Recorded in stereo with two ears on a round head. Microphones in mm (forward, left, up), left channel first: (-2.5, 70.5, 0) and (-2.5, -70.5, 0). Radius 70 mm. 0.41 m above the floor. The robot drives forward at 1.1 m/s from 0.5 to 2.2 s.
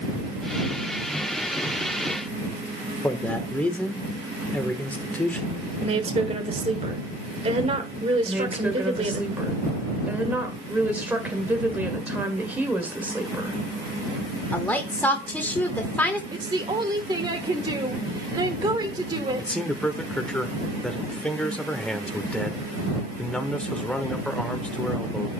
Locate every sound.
3.0 s a man speaking: 10° left (ahead or behind), 1.1 m
5.8 s a woman speaking: 40° right (ahead or behind), 1.5 m
8.2 s a woman speaking: 10° right (ahead or behind), 1.7 m
14.5 s a woman speaking: 10° left (ahead or behind), 1.2 m
16.3 s a woman speaking: 25° right (ahead or behind), 1.1 m
19.4 s a man speaking: 5° left (ahead or behind), 0.8 m